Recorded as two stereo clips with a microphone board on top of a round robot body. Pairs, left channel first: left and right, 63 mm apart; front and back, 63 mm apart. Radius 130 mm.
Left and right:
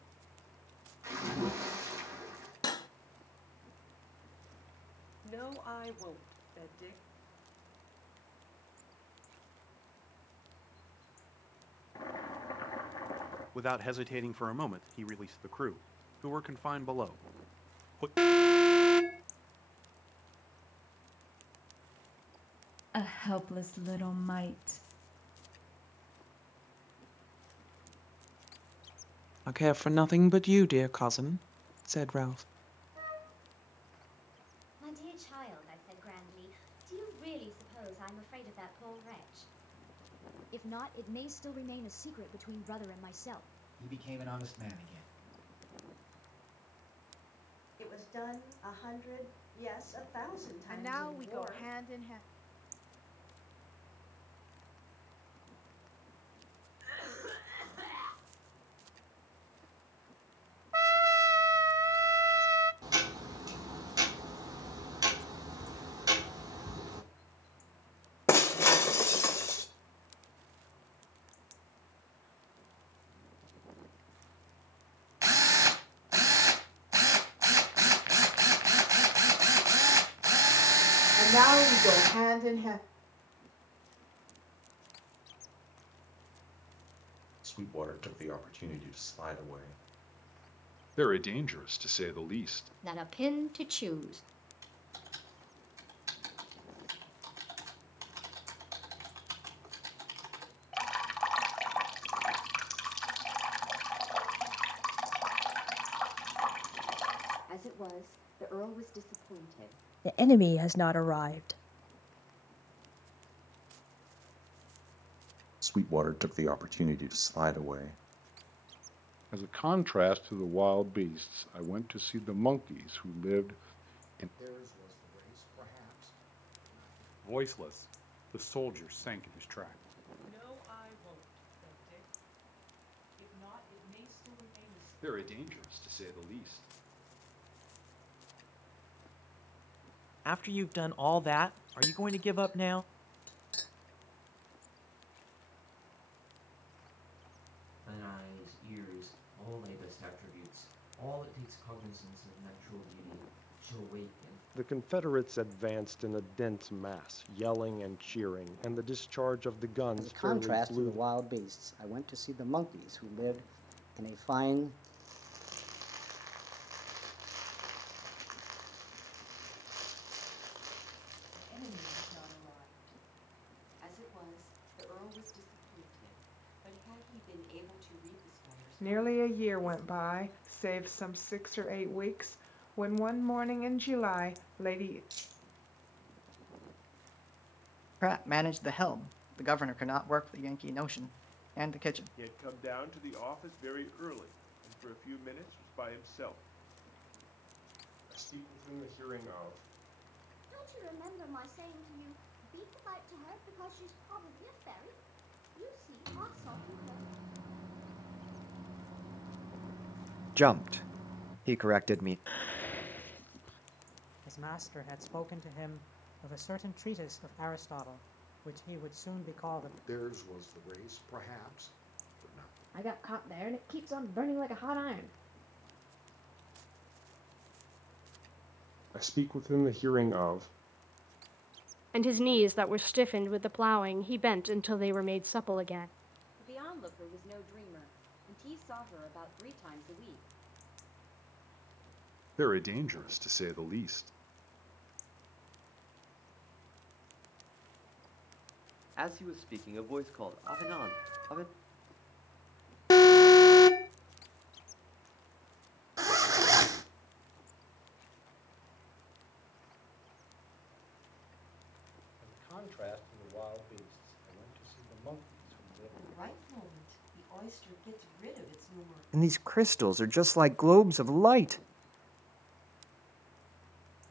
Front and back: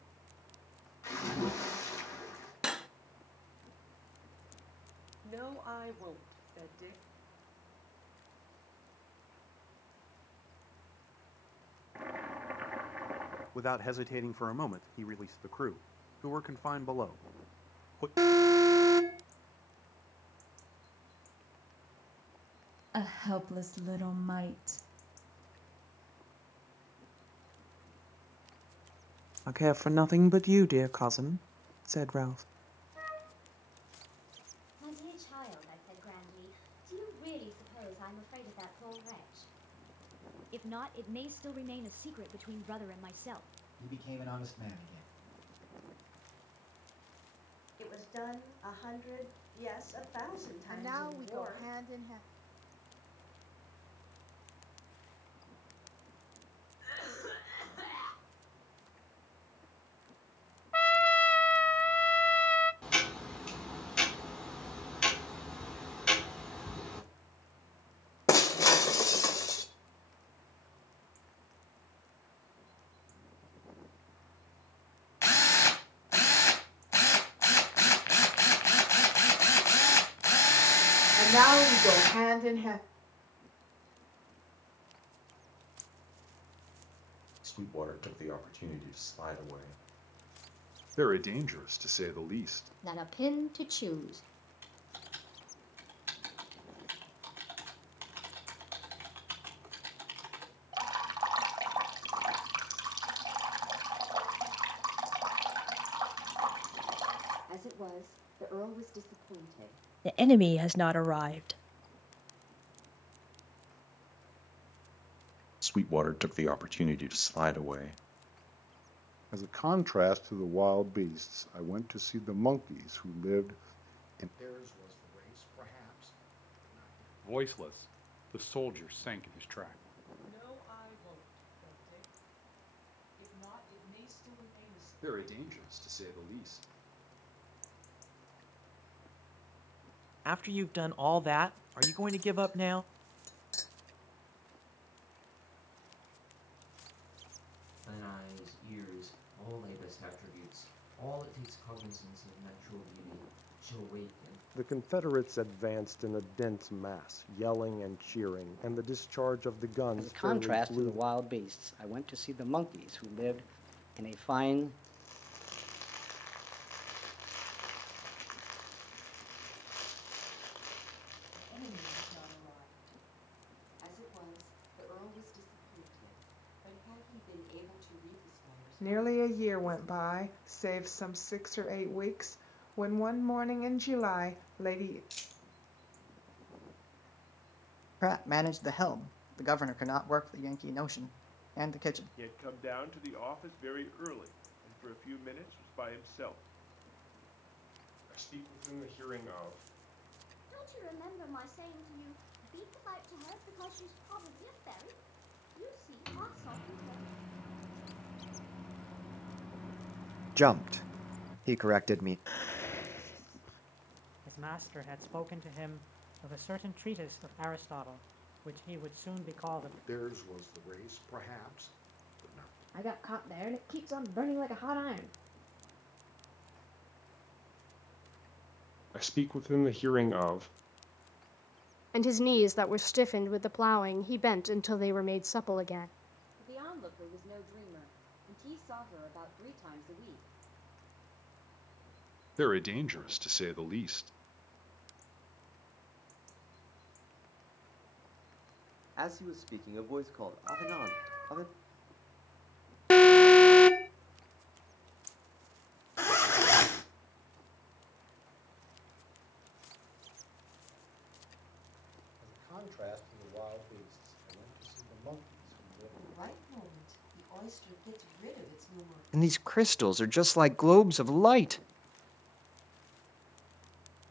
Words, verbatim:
No, I won't, said Dick. Without hesitating for a moment, he released the crew, who were confined below. Put A helpless little mite. I care for nothing but you, dear cousin, said Ralph. My dear child, I said grandly, do you really suppose I'm afraid of that poor wretch? If not, it may still remain a secret between brother and myself. He became an honest man again. It was done a hundred, yes, a thousand times. And now we war. go hand in hand. And now we go hand in hand. Sweetwater took the opportunity to slide away. Very dangerous, to say the least. Not a pin to choose. As it was, the Earl was disappointed. The enemy has not arrived. Sweetwater took the opportunity to slide away. As a contrast to the wild beasts, I went to see the monkeys who lived in... Theirs was the race, perhaps. Voiceless, the soldier sank in his track. No, I won't, said Dick. If not, it may still remain a... Very dangerous, to say the least. After you've done all that, are you going to give up now? An eyes, ears, all thy best attributes, all that takes cognizance of natural beauty, shall awaken. The Confederates advanced in a dense mass, yelling and cheering, and the discharge of the guns... In contrast to the wild beasts, I went to see the monkeys who lived in a fine... The enemy had not arrived. As it was, the Earl was disappointed, but had he been able to read the squire's... Nearly a year went by, save some six or eight weeks, when one morning in July, Lady Pratt managed the helm. The governor could not work the Yankee notion, and the kitchen. He had come down to the office very early, and for a few minutes was by himself. I speak within the hearing of... Don't you remember my saying to you, be polite to her because she's probably a fairy? You see, I softened her. Jumped, he corrected me. His master had spoken to him of a certain treatise of Aristotle, which he would soon be called. Theirs was the race, perhaps, but not. I got caught there, and it keeps on burning like a hot iron. I speak within the hearing of... And his knees that were stiffened with the plowing, he bent until they were made supple again. But the onlooker was no dreamer, and he saw her about three times a week. Very dangerous, to say the least. As he was speaking, a voice called, Avenant, Avenant. Contrast to the wild beasts, I went to see the monkeys who lived... At the right moment, the oyster gets rid of its numerous... And these crystals are just like globes of light.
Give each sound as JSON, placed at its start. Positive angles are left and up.
{"t": 1.0, "sound": "a splash", "azimuth_deg": -45, "distance_m": 7.0}
{"t": 2.6, "sound": "cutlery clinking", "azimuth_deg": 100, "distance_m": 1.1}
{"t": 5.2, "sound": "a woman speaking", "azimuth_deg": 135, "distance_m": 3.0}
{"t": 11.9, "sound": "boiling", "azimuth_deg": 110, "distance_m": 2.5}
{"t": 13.6, "sound": "a man speaking", "azimuth_deg": -10, "distance_m": 0.7}
{"t": 18.2, "sound": "an alarm", "azimuth_deg": -165, "distance_m": 0.7}
{"t": 22.9, "sound": "a woman speaking", "azimuth_deg": 155, "distance_m": 1.3}
{"t": 29.5, "sound": "a woman speaking", "azimuth_deg": 180, "distance_m": 0.7}
{"t": 33.0, "sound": "a flute", "azimuth_deg": -110, "distance_m": 1.5}
{"t": 34.8, "sound": "a woman speaking", "azimuth_deg": 0, "distance_m": 4.5}
{"t": 40.5, "sound": "a woman speaking", "azimuth_deg": 120, "distance_m": 1.6}
{"t": 43.8, "sound": "a man speaking", "azimuth_deg": -10, "distance_m": 5.5}
{"t": 47.8, "sound": "a woman speaking", "azimuth_deg": 45, "distance_m": 4.5}
{"t": 50.7, "sound": "a woman speaking", "azimuth_deg": 160, "distance_m": 1.5}
{"t": 56.8, "sound": "a cough", "azimuth_deg": -40, "distance_m": 4.0}
{"t": 60.7, "sound": "a trumpet", "azimuth_deg": -65, "distance_m": 0.7}
{"t": 62.8, "sound": "ticking", "azimuth_deg": -80, "distance_m": 4.0}
{"t": 68.3, "sound": "breaking glass", "azimuth_deg": 40, "distance_m": 1.0}
{"t": 75.2, "sound": "a drill", "azimuth_deg": -50, "distance_m": 3.0}
{"t": 81.2, "sound": "a woman speaking", "azimuth_deg": -110, "distance_m": 3.5}
{"t": 87.4, "sound": "a man speaking", "azimuth_deg": 10, "distance_m": 4.5}
{"t": 91.0, "sound": "a man speaking", "azimuth_deg": 155, "distance_m": 1.2}
{"t": 92.8, "sound": "a woman speaking", "azimuth_deg": -10, "distance_m": 1.7}
{"t": 94.6, "sound": "typing on a keyboard", "azimuth_deg": -125, "distance_m": 3.0}
{"t": 100.7, "sound": "dripping", "azimuth_deg": 170, "distance_m": 3.0}
{"t": 107.5, "sound": "a woman speaking", "azimuth_deg": 145, "distance_m": 2.5}
{"t": 110.0, "sound": "a woman speaking", "azimuth_deg": 100, "distance_m": 0.5}
{"t": 115.6, "sound": "a man speaking", "azimuth_deg": -95, "distance_m": 1.0}
{"t": 119.3, "sound": "a man speaking", "azimuth_deg": -155, "distance_m": 0.7}
{"t": 124.4, "sound": "a man speaking", "azimuth_deg": -80, "distance_m": 5.5}
{"t": 127.2, "sound": "a man speaking", "azimuth_deg": 55, "distance_m": 1.2}
{"t": 130.2, "sound": "a woman speaking", "azimuth_deg": -5, "distance_m": 5.5}
{"t": 133.2, "sound": "a woman speaking", "azimuth_deg": -30, "distance_m": 8.5}
{"t": 135.0, "sound": "a man speaking", "azimuth_deg": -155, "distance_m": 2.5}
{"t": 140.2, "sound": "a man speaking", "azimuth_deg": 135, "distance_m": 0.8}
{"t": 141.8, "sound": "tapping", "azimuth_deg": 30, "distance_m": 0.7}
{"t": 147.8, "sound": "a man speaking", "azimuth_deg": -40, "distance_m": 8.0}
{"t": 154.6, "sound": "a man speaking", "azimuth_deg": 10, "distance_m": 0.5}
{"t": 160.0, "sound": "a man speaking", "azimuth_deg": -105, "distance_m": 1.2}
{"t": 164.8, "sound": "crumpling", "azimuth_deg": -55, "distance_m": 3.0}
{"t": 171.3, "sound": "a woman speaking", "azimuth_deg": 30, "distance_m": 5.5}
{"t": 173.8, "sound": "a woman speaking", "azimuth_deg": -5, "distance_m": 7.0}
{"t": 178.8, "sound": "a woman speaking", "azimuth_deg": 30, "distance_m": 1.6}
{"t": 185.1, "sound": "a dropped coin", "azimuth_deg": -85, "distance_m": 1.2}
{"t": 188.0, "sound": "a man speaking", "azimuth_deg": 20, "distance_m": 1.1}
{"t": 192.2, "sound": "a man speaking", "azimuth_deg": 50, "distance_m": 1.8}
{"t": 198.1, "sound": "a man speaking", "azimuth_deg": -65, "distance_m": 6.0}
{"t": 200.5, "sound": "a woman speaking", "azimuth_deg": -45, "distance_m": 2.5}
{"t": 206.1, "sound": "a microwave", "azimuth_deg": -75, "distance_m": 1.9}
{"t": 210.4, "sound": "a man speaking", "azimuth_deg": -140, "distance_m": 0.5}
{"t": 212.3, "sound": "whispering", "azimuth_deg": 35, "distance_m": 0.6}
{"t": 214.2, "sound": "a man speaking", "azimuth_deg": 120, "distance_m": 1.3}
{"t": 219.9, "sound": "a man speaking", "azimuth_deg": 50, "distance_m": 3.0}
{"t": 222.7, "sound": "a woman speaking", "azimuth_deg": -135, "distance_m": 1.8}
{"t": 228.9, "sound": "a man speaking", "azimuth_deg": -90, "distance_m": 0.8}
{"t": 231.9, "sound": "a woman speaking", "azimuth_deg": -30, "distance_m": 0.6}
{"t": 236.4, "sound": "a woman speaking", "azimuth_deg": 165, "distance_m": 2.5}
{"t": 242.4, "sound": "a man speaking", "azimuth_deg": -105, "distance_m": 0.9}
{"t": 249.0, "sound": "a man speaking", "azimuth_deg": -160, "distance_m": 1.8}
{"t": 250.5, "sound": "a cat meowing", "azimuth_deg": -120, "distance_m": 5.0}
{"t": 252.9, "sound": "an alarm", "azimuth_deg": 70, "distance_m": 0.5}
{"t": 256.0, "sound": "a zipper", "azimuth_deg": -55, "distance_m": 1.3}
{"t": 262.2, "sound": "a man speaking", "azimuth_deg": 155, "distance_m": 3.5}
{"t": 266.0, "sound": "a woman speaking", "azimuth_deg": 30, "distance_m": 6.5}
{"t": 269.1, "sound": "a man speaking", "azimuth_deg": -85, "distance_m": 0.5}